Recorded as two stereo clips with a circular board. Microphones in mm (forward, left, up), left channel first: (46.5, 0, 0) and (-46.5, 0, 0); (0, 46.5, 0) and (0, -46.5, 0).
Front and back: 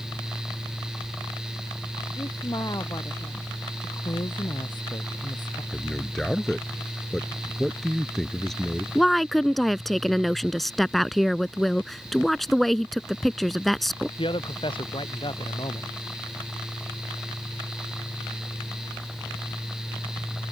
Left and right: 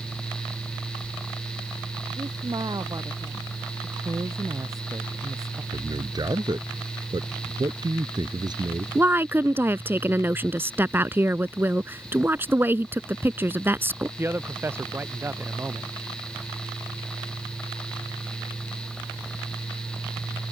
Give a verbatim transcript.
You smile, Buttercup. The poison aspect I have no doubt of it. But what do you think of his mode? Why couldn't I have taken a notion to step out here with Will to watch the way he took the pictures of that school? The other professor brightened up in a moment.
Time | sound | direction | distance
2.1 | a woman speaking | 45° right | ?
3.8 | a woman speaking | 40° right | ?
5.7 | a man speaking | 85° right | ?
8.9 | a woman speaking | 85° right | ?
14.2 | a man speaking | 25° right | ?